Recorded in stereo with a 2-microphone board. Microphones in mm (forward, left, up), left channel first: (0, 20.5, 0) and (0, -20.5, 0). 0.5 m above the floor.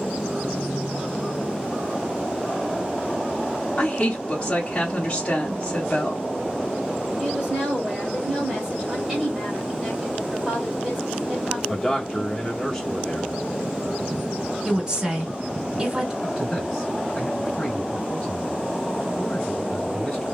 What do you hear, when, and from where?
3.8 s a woman speaking: 25° left (ahead or behind), 0.8 m
7.2 s a woman speaking: 15° right (ahead or behind), 1.8 m
11.7 s a man speaking: 10° left (ahead or behind), 0.7 m
14.7 s a woman speaking: 25° right (ahead or behind), 1.7 m
16.2 s a man speaking: centre (ahead or behind), 1.6 m